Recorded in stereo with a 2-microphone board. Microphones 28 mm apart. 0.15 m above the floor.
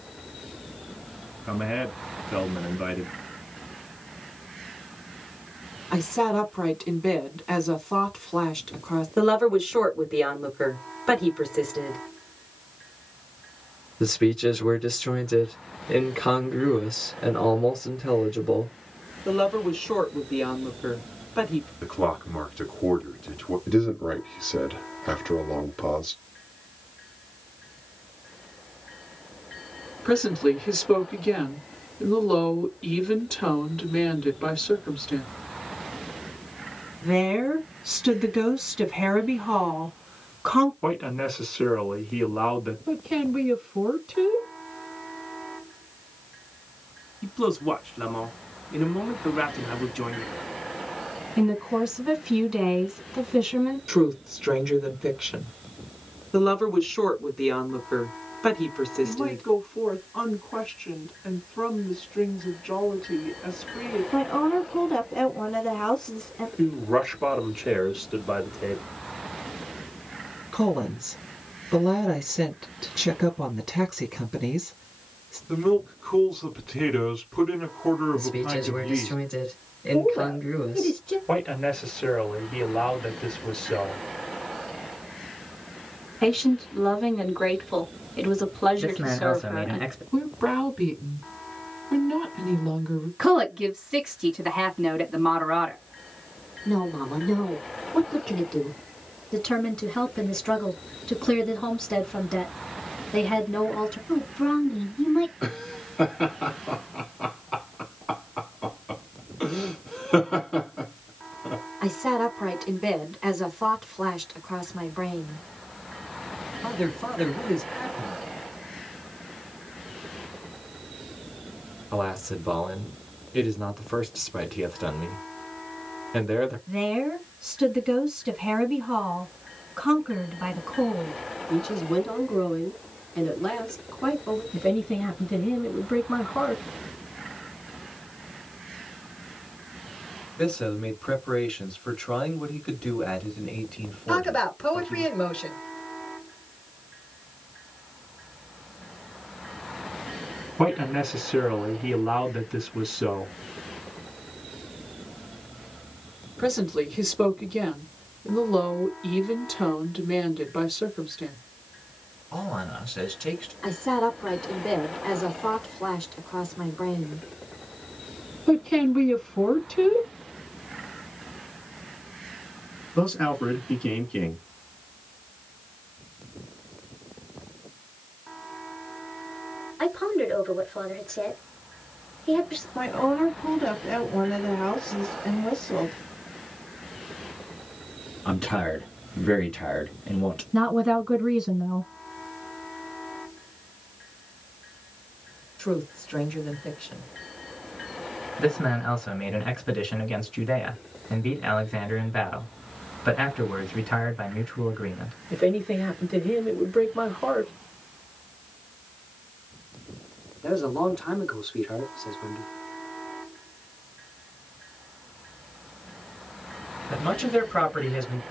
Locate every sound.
1.5 s a man speaking: 20° right (ahead or behind), 1.6 m
5.9 s a woman speaking: 15° left (ahead or behind), 1.1 m
9.2 s a woman speaking: centre (ahead or behind), 1.3 m
14.0 s a man speaking: 20° left (ahead or behind), 1.8 m
19.2 s a woman speaking: 20° left (ahead or behind), 1.4 m
21.8 s a man speaking: 15° left (ahead or behind), 1.5 m
23.7 s a man speaking: 20° left (ahead or behind), 1.3 m
30.1 s a woman speaking: 30° left (ahead or behind), 1.2 m
37.0 s a woman speaking: 20° right (ahead or behind), 1.5 m
40.8 s a man speaking: 5° left (ahead or behind), 1.1 m
42.9 s a woman speaking: 20° right (ahead or behind), 1.2 m
47.2 s a man speaking: 5° left (ahead or behind), 1.1 m
51.4 s a woman speaking: 15° right (ahead or behind), 1.3 m
53.9 s a woman speaking: 5° right (ahead or behind), 1.0 m
56.3 s a woman speaking: centre (ahead or behind), 1.1 m
59.0 s a woman speaking: 20° left (ahead or behind), 1.3 m
64.1 s a woman speaking: 25° left (ahead or behind), 1.1 m
66.6 s a man speaking: 10° left (ahead or behind), 1.0 m
70.5 s a woman speaking: 10° right (ahead or behind), 1.3 m
75.5 s a man speaking: 10° right (ahead or behind), 1.6 m
78.1 s a man speaking: 25° left (ahead or behind), 1.8 m
79.9 s a woman speaking: 20° left (ahead or behind), 1.4 m
81.3 s a man speaking: 25° left (ahead or behind), 1.4 m
86.2 s a woman speaking: centre (ahead or behind), 1.3 m
88.8 s a man speaking: 5° right (ahead or behind), 1.4 m
90.1 s a woman speaking: 5° left (ahead or behind), 1.4 m
93.2 s a woman speaking: 20° right (ahead or behind), 1.4 m
96.7 s a woman speaking: 10° left (ahead or behind), 1.3 m
99.3 s a woman speaking: 25° left (ahead or behind), 1.2 m
104.1 s a woman speaking: 30° left (ahead or behind), 1.8 m
105.4 s laughter: 20° left (ahead or behind), 1.2 m
111.8 s a woman speaking: 10° right (ahead or behind), 1.4 m
116.6 s a man speaking: 20° left (ahead or behind), 1.5 m
121.9 s a man speaking: centre (ahead or behind), 1.1 m
126.7 s a woman speaking: 25° right (ahead or behind), 1.1 m
131.5 s a woman speaking: 20° left (ahead or behind), 1.4 m
134.5 s a man speaking: 30° left (ahead or behind), 2 m
140.4 s a man speaking: 30° left (ahead or behind), 1.5 m
144.1 s a woman speaking: 40° left (ahead or behind), 1.4 m
150.6 s a man speaking: 10° right (ahead or behind), 1.9 m
156.4 s a woman speaking: centre (ahead or behind), 1.1 m
162.3 s a man speaking: 20° left (ahead or behind), 1.9 m
163.6 s a woman speaking: 20° left (ahead or behind), 1.4 m
168.5 s a woman speaking: 20° left (ahead or behind), 1.0 m
172.9 s a man speaking: 35° left (ahead or behind), 1.5 m
179.8 s a woman speaking: 15° left (ahead or behind), 1.7 m
182.8 s a woman speaking: 20° left (ahead or behind), 1.6 m
188.2 s a man speaking: 25° left (ahead or behind), 1.8 m
190.5 s a woman speaking: 10° right (ahead or behind), 1.5 m
195.6 s a woman speaking: 35° left (ahead or behind), 1.8 m
198.4 s a man speaking: 20° left (ahead or behind), 2.0 m
205.3 s a man speaking: 10° left (ahead or behind), 1.6 m
210.4 s a man speaking: 15° left (ahead or behind), 1.2 m
216.9 s a man speaking: 30° left (ahead or behind), 1.8 m